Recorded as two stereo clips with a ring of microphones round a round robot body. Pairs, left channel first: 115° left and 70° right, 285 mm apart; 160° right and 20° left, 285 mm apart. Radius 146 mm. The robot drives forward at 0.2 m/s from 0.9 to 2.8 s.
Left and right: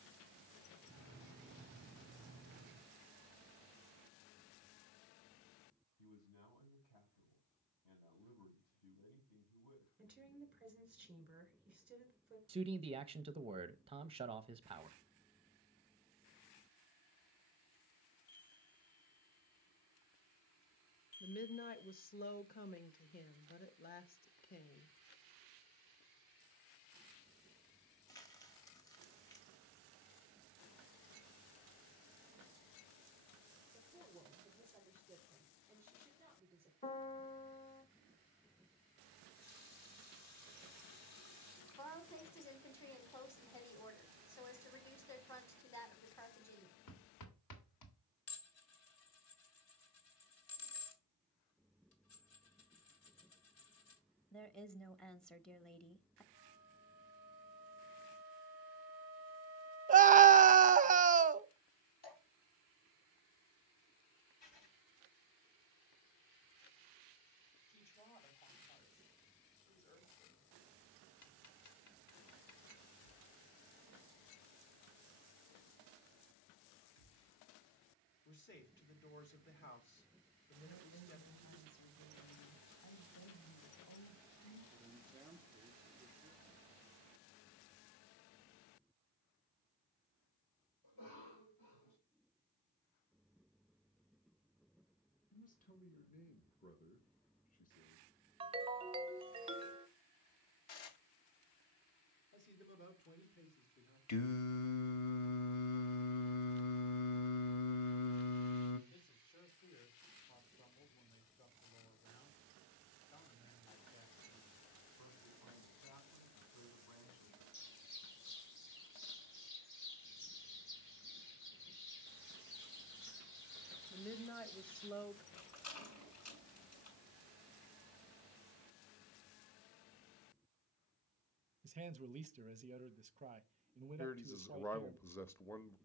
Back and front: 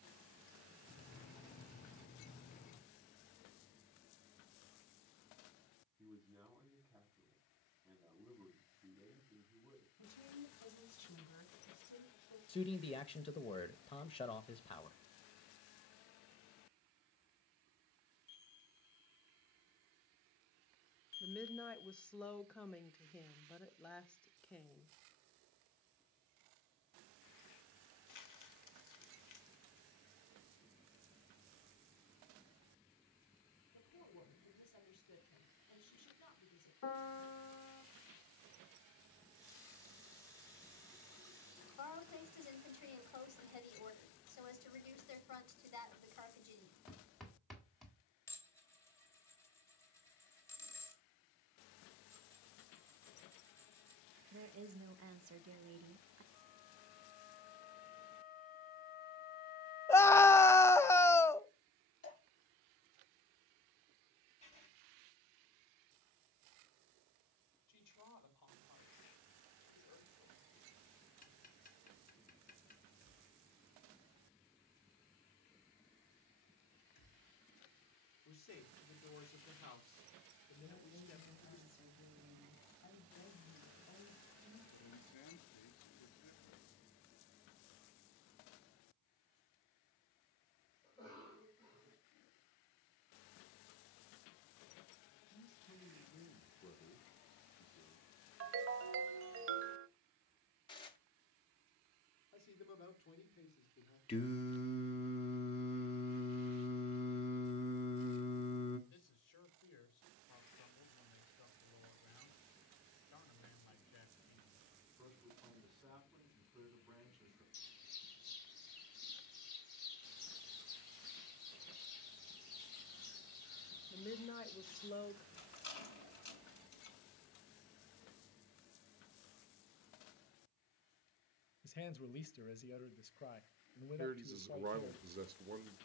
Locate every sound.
6.0 s a man speaking: 110° left, 4.5 m
10.0 s a woman speaking: 155° right, 2.5 m
12.5 s a man speaking: 110° right, 0.5 m
18.3 s a chime: 145° left, 4.5 m
21.2 s a woman speaking: 120° left, 0.6 m
28.1 s crumpling: 170° right, 1.4 m
33.7 s a woman speaking: 150° right, 2.5 m
36.8 s a piano: 175° left, 1.5 m
39.2 s a running tap: 125° left, 2.5 m
41.8 s a woman speaking: 165° right, 2.5 m
46.9 s hammering: 115° left, 1.9 m
48.3 s dishes clattering: 120° left, 2 m
54.3 s a woman speaking: 25° left, 0.6 m
56.3 s a flute: 140° left, 5.5 m
59.9 s a scream: 85° right, 0.5 m
62.0 s dripping: 155° left, 6 m
64.4 s writing: 135° left, 3 m
67.7 s a woman speaking: straight behind, 3.5 m
71.2 s ticking: 140° left, 1.8 m
73.0 s a gunshot: 155° left, 5.5 m
78.2 s a man speaking: 160° left, 2.5 m
80.6 s a woman speaking: 150° left, 5 m
84.7 s a man speaking: 140° right, 1.9 m
90.8 s a cough: 125° left, 4.5 m
95.3 s a man speaking: 165° left, 1.0 m
98.4 s a ringtone: straight ahead, 0.6 m
100.7 s dishes clattering: 130° left, 0.9 m
102.3 s a man speaking: 160° left, 2.5 m
104.1 s singing: 135° left, 1.1 m
108.9 s a man speaking: 170° right, 2.5 m
115.0 s a man speaking: 110° left, 3.5 m
117.5 s a bird: 160° left, 3 m
123.9 s a woman speaking: 165° right, 0.9 m
125.3 s a rattle: 150° left, 6 m
131.6 s a man speaking: 120° right, 0.6 m
134.0 s a man speaking: 40° left, 0.5 m